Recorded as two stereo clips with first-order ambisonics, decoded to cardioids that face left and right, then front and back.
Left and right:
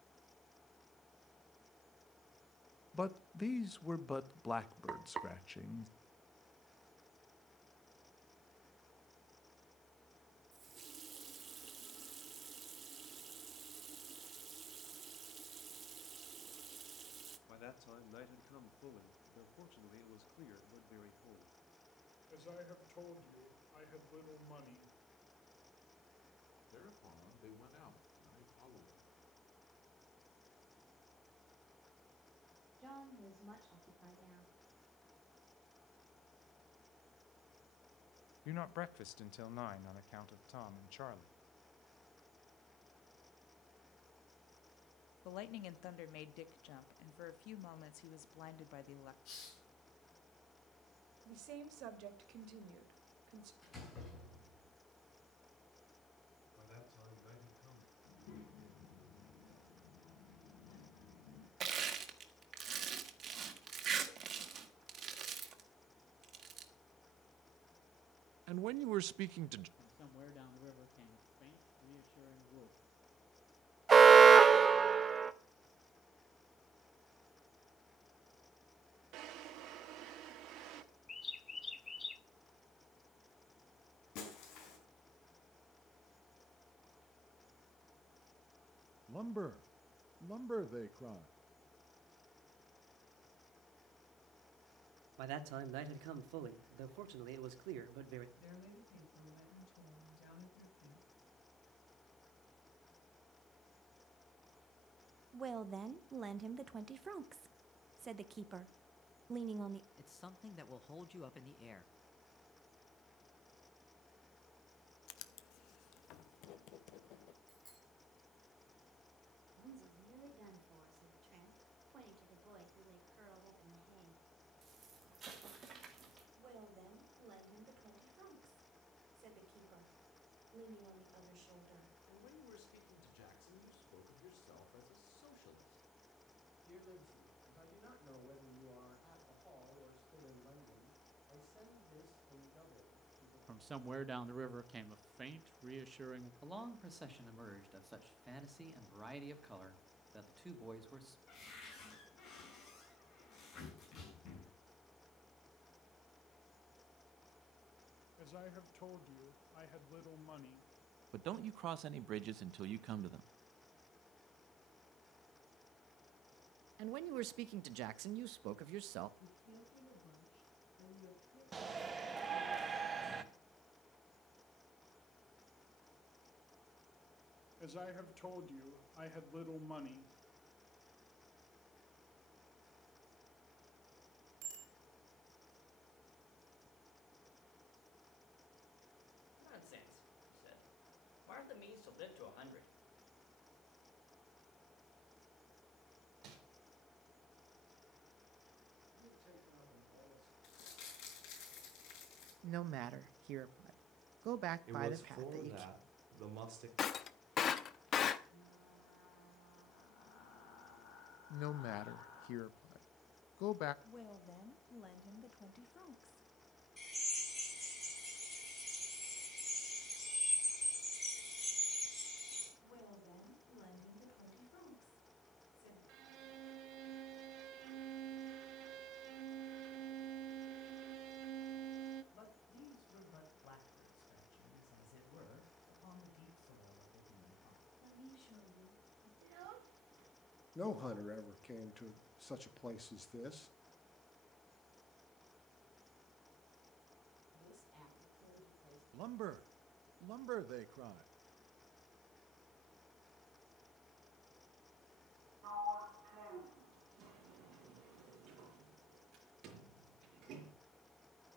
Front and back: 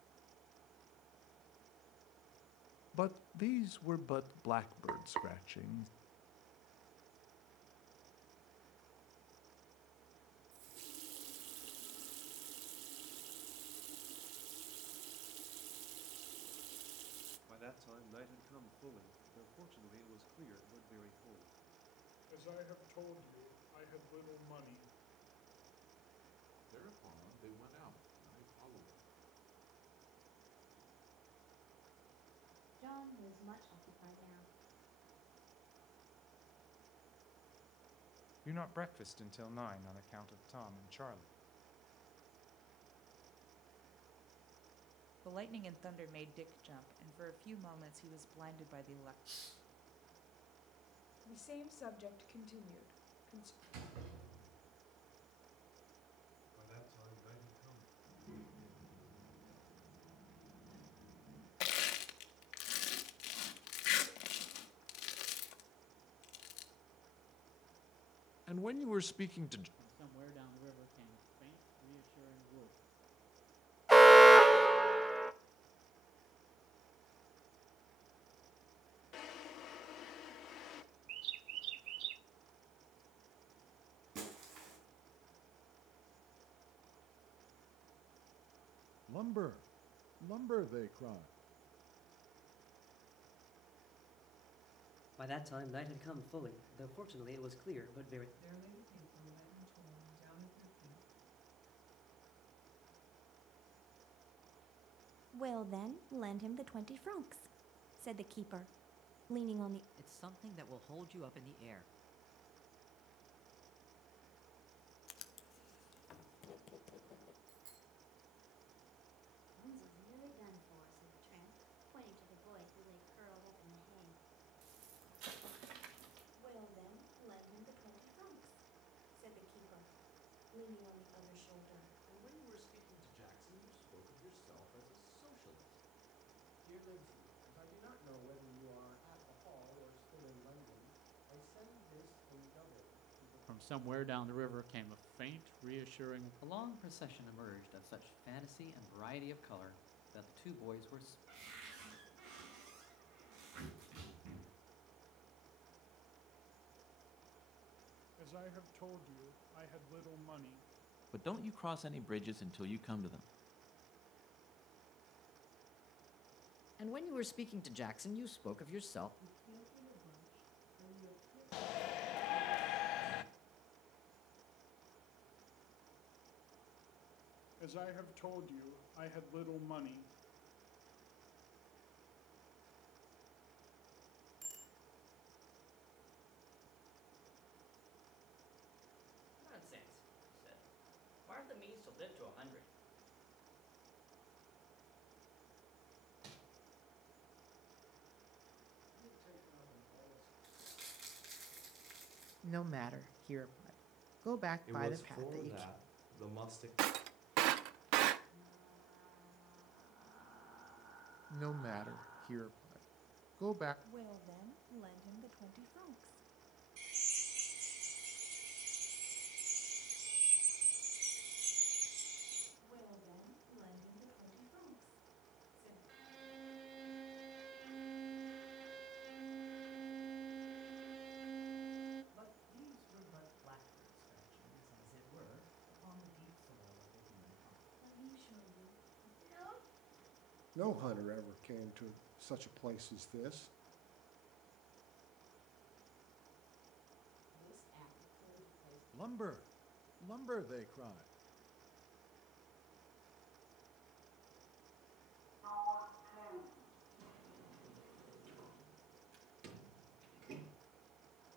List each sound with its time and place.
2.9 s a man speaking: 10° left, 0.7 m
4.9 s frying: 155° right, 1.1 m
10.5 s a running tap: 155° right, 0.9 m
17.5 s a man speaking: 115° left, 1.6 m
22.3 s a man speaking: 20° left, 3 m
26.7 s a man speaking: 150° left, 2.5 m
32.8 s a woman speaking: 170° right, 2.5 m
38.5 s a man speaking: 80° left, 0.8 m
45.2 s a woman speaking: 120° left, 1.1 m
49.2 s a hiss: 135° left, 8 m
51.2 s a woman speaking: 60° right, 2.5 m
53.6 s a door slam: 165° left, 7 m
56.5 s a man speaking: 170° left, 9.5 m
58.0 s a child speaking: 105° left, 4.5 m
61.6 s crushing: 30° right, 1.7 m
68.5 s a man speaking: 85° right, 0.6 m
69.8 s a man speaking: 145° left, 1.3 m
73.9 s an alarm: 105° right, 0.7 m
79.1 s a drawer: 50° right, 1.2 m
81.1 s a bird: 165° left, 0.5 m
84.2 s breaking glass: 130° left, 4.5 m
89.1 s a man speaking: 175° right, 0.6 m
95.2 s a man speaking: 85° right, 1.7 m
98.4 s a woman speaking: 140° left, 6 m
105.3 s a woman speaking: 140° right, 0.8 m
110.0 s a man speaking: 145° left, 0.7 m
115.1 s writing: 60° left, 1.0 m
117.5 s a bicycle bell: 170° right, 4 m
119.6 s a woman speaking: 155° right, 4 m
124.6 s an explosion: 155° right, 2.5 m
126.3 s a woman speaking: 150° right, 5.5 m
132.1 s a man speaking: 95° left, 3.5 m
136.7 s a man speaking: 175° left, 5.5 m
143.5 s a man speaking: 160° right, 0.9 m
146.4 s a man speaking: 10° right, 1.6 m
151.3 s a cupboard door: 150° left, 7.5 m
158.2 s a man speaking: 135° left, 1.0 m
161.1 s a man speaking: 80° right, 0.8 m
166.8 s a man speaking: 70° right, 0.9 m
169.2 s a woman speaking: 135° left, 8.5 m
171.5 s a shout: 25° right, 1.3 m
177.6 s a man speaking: 5° left, 1.9 m
184.4 s a bicycle bell: 105° right, 5 m
189.4 s a man speaking: 100° left, 4.5 m
196.2 s crumpling: 140° right, 4 m
198.9 s a man speaking: 165° right, 6.5 m
200.4 s crumpling: 115° left, 6 m
202.4 s a man speaking: 120° right, 0.7 m
204.7 s a man speaking: 125° right, 2.5 m
206.8 s breaking glass: 155° left, 0.8 m
208.3 s frying: 125° left, 5 m
211.3 s a man speaking: 105° left, 0.7 m
213.8 s a woman speaking: 160° left, 1.8 m
216.8 s a drill: 175° left, 9.5 m
222.6 s a woman speaking: 120° left, 7.5 m
225.9 s a violin: 125° right, 0.9 m
232.1 s a man speaking: 130° left, 6.5 m
237.8 s a woman speaking: 150° left, 5 m
239.2 s a child speaking: 110° right, 1.3 m
240.6 s a man speaking: 170° left, 1.3 m
247.3 s a woman speaking: straight behind, 6.5 m
248.9 s a man speaking: 95° right, 0.8 m
255.4 s a sliding door: 140° right, 4.5 m